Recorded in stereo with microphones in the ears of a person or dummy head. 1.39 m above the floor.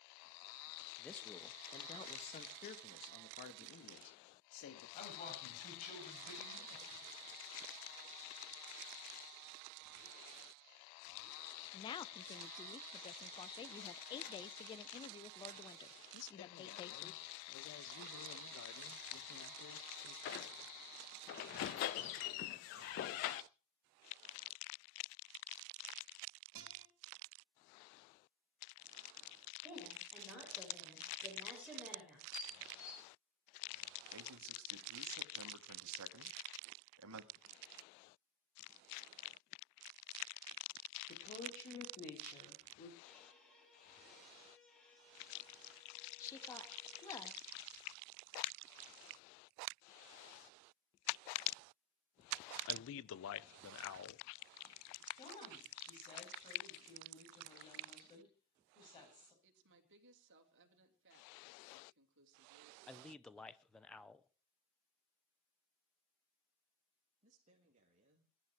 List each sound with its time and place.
1.0 s a man speaking: 5° left (ahead or behind), 1.5 m; by 4.9 s 65° left (ahead or behind), 2.5 m
5.0 s a man speaking: 35° left (ahead or behind), 8.5 m
11.7 s a woman speaking: 20° left (ahead or behind), 0.6 m
16.1 s a man speaking: 70° left (ahead or behind), 1.3 m
20.2 s a squeak: 45° left (ahead or behind), 0.7 m
26.6 s a guitar: 70° right (ahead or behind), 3 m
29.6 s a woman speaking: 5° right (ahead or behind), 5 m
32.3 s dishes clattering: 15° left (ahead or behind), 5 m
34.1 s a man speaking: 75° right (ahead or behind), 1.9 m
41.1 s a woman speaking: 40° left (ahead or behind), 3.5 m
43.0 s a violin: centre (ahead or behind), 6.5 m
46.2 s a woman speaking: 20° left (ahead or behind), 1.9 m
52.7 s a man speaking: 65° left (ahead or behind), 1.0 m
55.2 s a woman speaking: 25° left (ahead or behind), 8 m
59.4 s a woman speaking: 60° right (ahead or behind), 3 m
62.9 s a man speaking: 5° left (ahead or behind), 0.9 m
67.2 s a man speaking: 35° right (ahead or behind), 1.7 m